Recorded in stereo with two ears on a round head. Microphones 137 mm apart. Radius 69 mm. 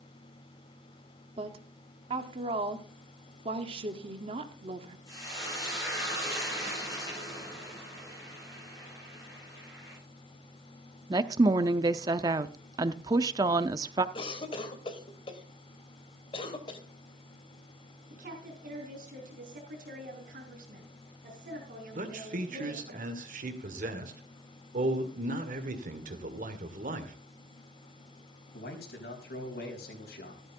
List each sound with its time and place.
1.4 s a woman speaking: 40° right (ahead or behind), 1.5 m
5.1 s frying: 25° left (ahead or behind), 9 m
11.1 s a woman speaking: 25° right (ahead or behind), 0.7 m
14.2 s a cough: 35° left (ahead or behind), 2.5 m
18.1 s a woman speaking: 60° right (ahead or behind), 5 m
21.9 s a man speaking: 55° right (ahead or behind), 2 m
28.5 s a man speaking: 75° left (ahead or behind), 4 m